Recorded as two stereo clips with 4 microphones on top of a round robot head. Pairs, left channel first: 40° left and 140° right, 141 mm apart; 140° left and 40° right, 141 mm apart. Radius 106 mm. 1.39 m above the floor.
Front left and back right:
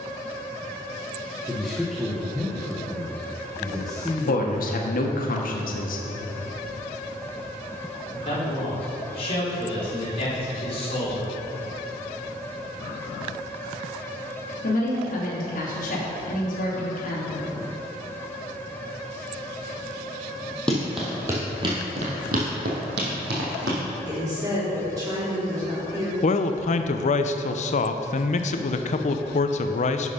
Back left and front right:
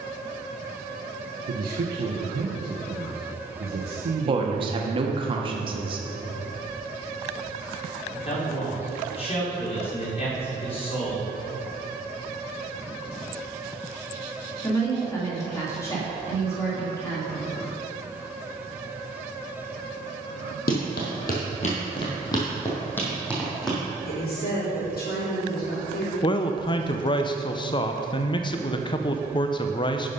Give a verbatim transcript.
Foreigners have no consciences. That wall sheltered us in the depths of his soul. Somebody had come in to cash a check, and he was working with Catherine. It is said that the Chinaman was not clear. Boil a pint of rice till soft, then mix it with a couple of quarts of rice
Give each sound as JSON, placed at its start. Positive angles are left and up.
{"t": 1.5, "sound": "a man speaking", "azimuth_deg": -50, "distance_m": 1.0}
{"t": 4.3, "sound": "a woman speaking", "azimuth_deg": 15, "distance_m": 1.3}
{"t": 8.1, "sound": "a man speaking", "azimuth_deg": 90, "distance_m": 3.5}
{"t": 14.6, "sound": "a woman speaking", "azimuth_deg": 70, "distance_m": 2.5}
{"t": 20.7, "sound": "running footsteps", "azimuth_deg": 125, "distance_m": 2.0}
{"t": 24.1, "sound": "a woman speaking", "azimuth_deg": 145, "distance_m": 3.5}
{"t": 26.2, "sound": "a man speaking", "azimuth_deg": 80, "distance_m": 0.6}